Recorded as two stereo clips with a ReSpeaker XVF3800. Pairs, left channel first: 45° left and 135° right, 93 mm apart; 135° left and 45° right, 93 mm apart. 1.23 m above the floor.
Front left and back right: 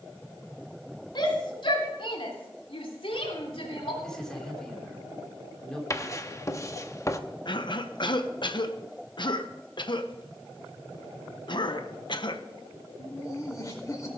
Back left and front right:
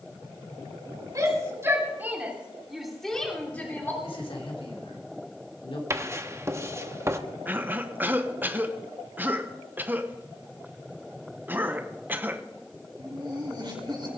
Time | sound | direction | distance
1.1 | a shout | 5° left | 3.5 m
4.0 | a man speaking | 130° left | 3.5 m
5.9 | writing | 5° left | 0.8 m
7.5 | a cough | 20° left | 0.9 m
13.0 | laughter | 10° right | 4.5 m